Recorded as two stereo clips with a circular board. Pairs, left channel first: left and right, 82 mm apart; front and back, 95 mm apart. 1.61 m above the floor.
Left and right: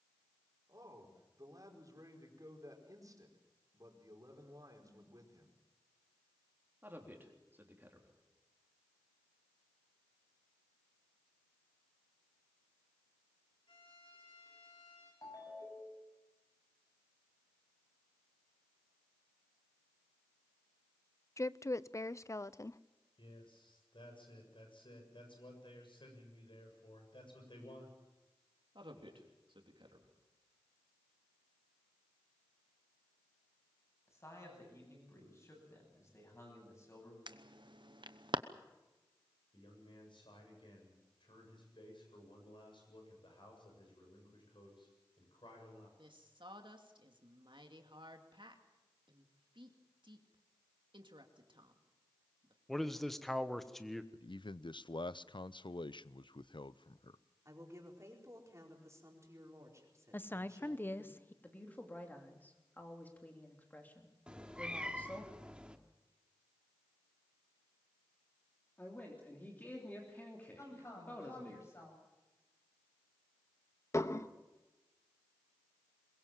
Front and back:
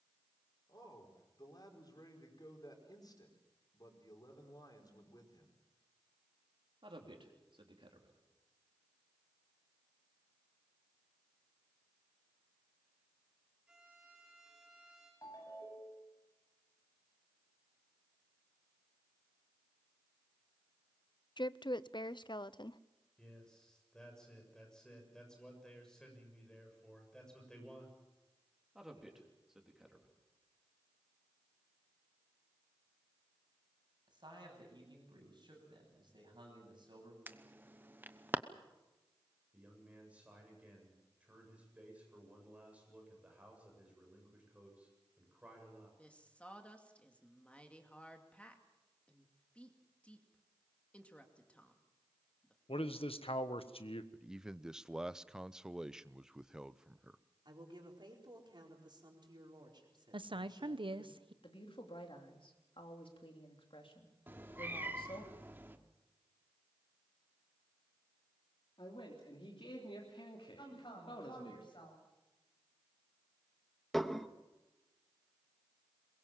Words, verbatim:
Oh, the lad was ready to go that instant, but the eleven lions went with him. "Not a bit," said the caterpillar. Drip to its bare skeleton. Yes, that's it. That's it. That's what they are sending me there for. That's what they want. "Not a bit," said the caterpillar. A sigh of the evening breeze shook them as they hung in the silver fleece. The young man sighed again, turned his face for one last look at the house of his relinquished hopes, and cried aloud, "This sawdust is mighty hard packed and feet deep," interrupted Tom. "What is this cow worth to you?" But even this last consolation was withheld from her. "I will give a faithful account of the sum to your lordship." Aside from this, he... the beautiful bright eyes, always pleading in expression, were now so... "I went and he gave me a pancake." "Come, come, calm yourself."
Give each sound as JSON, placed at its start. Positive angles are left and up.
{"t": 0.7, "sound": "a man speaking", "azimuth_deg": -45, "distance_m": 4.5}
{"t": 6.8, "sound": "a man speaking", "azimuth_deg": -155, "distance_m": 3.5}
{"t": 13.7, "sound": "a violin", "azimuth_deg": 100, "distance_m": 5.5}
{"t": 15.2, "sound": "a ringtone", "azimuth_deg": 50, "distance_m": 8.0}
{"t": 21.4, "sound": "a woman speaking", "azimuth_deg": 35, "distance_m": 0.6}
{"t": 23.2, "sound": "a man speaking", "azimuth_deg": 85, "distance_m": 7.0}
{"t": 28.8, "sound": "a man speaking", "azimuth_deg": -95, "distance_m": 3.5}
{"t": 34.1, "sound": "a man speaking", "azimuth_deg": 145, "distance_m": 9.0}
{"t": 37.3, "sound": "an alarm", "azimuth_deg": -110, "distance_m": 0.9}
{"t": 39.5, "sound": "a man speaking", "azimuth_deg": 105, "distance_m": 8.5}
{"t": 46.0, "sound": "a woman speaking", "azimuth_deg": -75, "distance_m": 2.5}
{"t": 52.7, "sound": "a man speaking", "azimuth_deg": 0, "distance_m": 1.3}
{"t": 54.1, "sound": "a man speaking", "azimuth_deg": 95, "distance_m": 0.6}
{"t": 57.5, "sound": "a woman speaking", "azimuth_deg": -145, "distance_m": 4.5}
{"t": 60.1, "sound": "a woman speaking", "azimuth_deg": 155, "distance_m": 1.0}
{"t": 61.4, "sound": "a woman speaking", "azimuth_deg": 20, "distance_m": 3.0}
{"t": 64.3, "sound": "a cat meowing", "azimuth_deg": -150, "distance_m": 1.2}
{"t": 68.8, "sound": "a man speaking", "azimuth_deg": 20, "distance_m": 3.0}
{"t": 70.6, "sound": "a woman speaking", "azimuth_deg": 35, "distance_m": 9.5}
{"t": 73.9, "sound": "dishes clattering", "azimuth_deg": 90, "distance_m": 0.9}